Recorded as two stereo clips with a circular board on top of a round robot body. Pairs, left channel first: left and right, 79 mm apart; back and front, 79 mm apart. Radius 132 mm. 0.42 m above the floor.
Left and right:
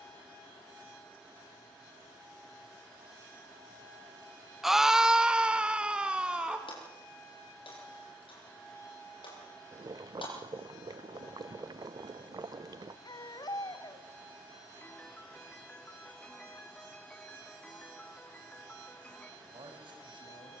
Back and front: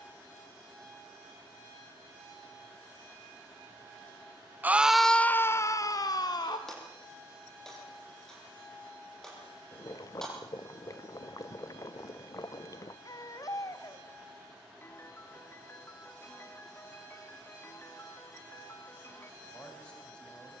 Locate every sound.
4.6 s a scream: 10° right, 1.0 m; by 6.6 s 165° right, 2.0 m
6.7 s breaking glass: 95° left, 7 m
9.7 s boiling: 130° right, 0.7 m
13.1 s a baby crying: 130° left, 1.4 m
14.8 s a piano: 150° left, 1.4 m
19.4 s a man speaking: 100° right, 4.5 m